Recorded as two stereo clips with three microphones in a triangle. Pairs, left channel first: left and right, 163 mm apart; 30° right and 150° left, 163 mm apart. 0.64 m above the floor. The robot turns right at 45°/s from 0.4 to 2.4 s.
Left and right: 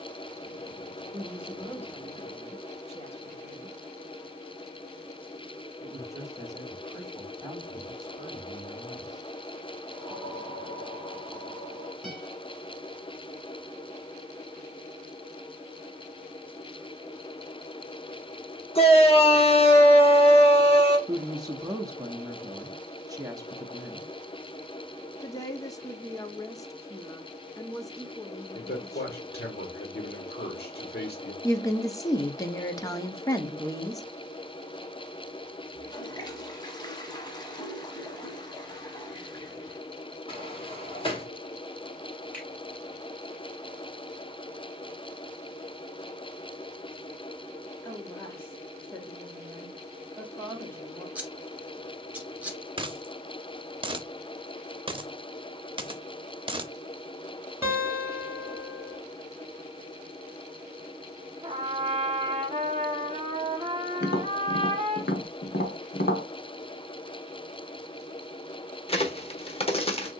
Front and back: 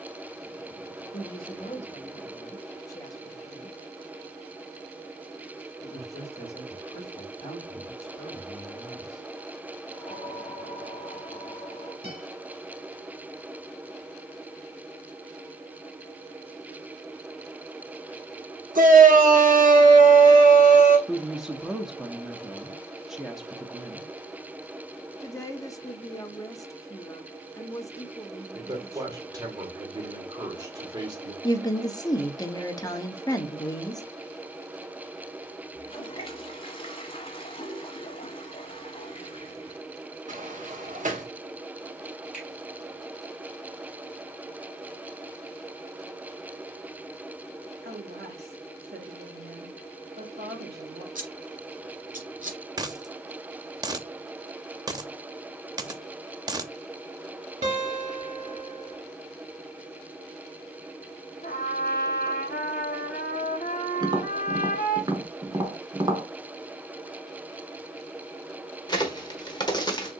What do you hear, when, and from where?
1.1 s a woman speaking: 20° right, 1.6 m; by 3.8 s 35° left, 1.6 m
5.8 s a man speaking: 20° left, 3.5 m
9.9 s a whoosh: 10° left, 2 m
12.0 s a guitar: 5° right, 2.5 m
18.8 s a shout: 135° left, 1.3 m
21.1 s a woman speaking: 125° right, 0.7 m
25.2 s a woman speaking: 30° left, 0.8 m
28.6 s a man speaking: 85° left, 1.4 m
31.4 s a woman speaking: 25° left, 0.8 m
35.8 s a toilet flushing: 25° left, 1.1 m
40.3 s a sliding door: 135° left, 1.0 m
42.3 s a finger snap: 10° left, 3 m
47.8 s a woman speaking: 165° left, 2.0 m
51.1 s scissors: 170° right, 1.7 m
52.8 s a dropped coin: 145° right, 0.5 m
57.6 s a guitar: 165° right, 2 m
61.4 s a trumpet: 40° right, 1.2 m
64.0 s tapping: 85° left, 0.9 m
68.9 s a crack: 35° left, 1.0 m